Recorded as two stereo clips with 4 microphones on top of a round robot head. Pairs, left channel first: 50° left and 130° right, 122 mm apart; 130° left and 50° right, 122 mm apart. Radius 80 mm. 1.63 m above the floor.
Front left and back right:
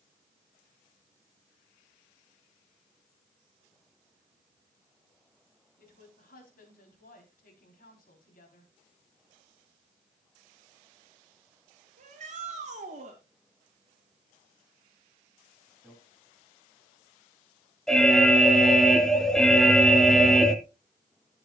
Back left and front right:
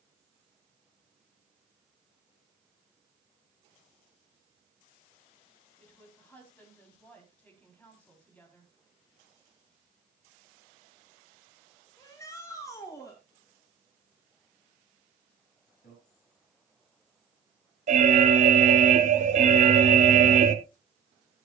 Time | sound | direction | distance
5.8 | a woman speaking | 50° left | 3.5 m
12.0 | a shout | 165° right | 2.5 m
15.8 | a microwave | 135° left | 9 m
17.9 | an alarm | 35° right | 1.4 m